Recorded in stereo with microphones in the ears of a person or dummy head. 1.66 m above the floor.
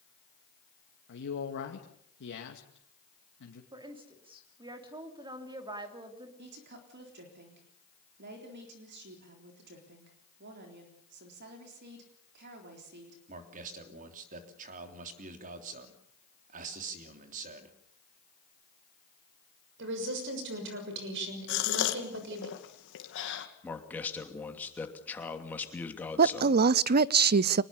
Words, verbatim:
"Are you all right?" he asked. And for instance, we are told that on the arrival of the... Heat a cup full of dripping. Lay the meat in the stew pan with the dripping, one onion, some celery seed, caraway seed. Mark guessed at once that the child must be his godson, asked to see him, and said, "The resistance to interpretation is nothing but the..." Mark guessed at once that the child must be his godson. What a lost wretch she saw.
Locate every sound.
1.1 s a man speaking: 60° left (ahead or behind), 2.5 m
3.7 s a woman speaking: 25° right (ahead or behind), 3 m
6.4 s a woman speaking: 55° right (ahead or behind), 3.5 m
13.3 s a man speaking: 45° right (ahead or behind), 3 m
19.8 s a woman speaking: 70° right (ahead or behind), 6.5 m
21.5 s a gasp: 65° left (ahead or behind), 2.5 m
23.6 s a man speaking: 10° left (ahead or behind), 2.5 m
26.2 s a woman speaking: 50° right (ahead or behind), 0.5 m